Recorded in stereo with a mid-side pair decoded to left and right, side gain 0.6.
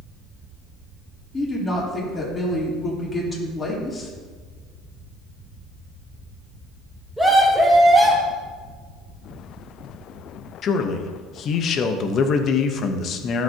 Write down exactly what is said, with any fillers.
You do not think that Millie will begin to blaze? Surely he shall deliver thee from the snare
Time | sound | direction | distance
1.3 | a woman speaking | 20° left | 3.5 m
7.2 | a scream | 5° right | 3.5 m
10.6 | a man speaking | 45° left | 1.1 m